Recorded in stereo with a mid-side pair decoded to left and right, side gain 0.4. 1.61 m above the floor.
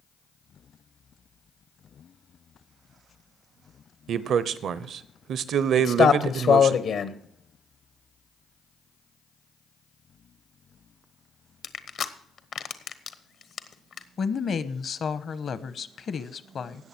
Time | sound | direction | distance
4.1 | a man speaking | 70° right | 0.8 m
5.8 | a man speaking | 65° left | 1.3 m
11.6 | crushing | 60° left | 1.1 m
14.2 | a woman speaking | 50° left | 1.0 m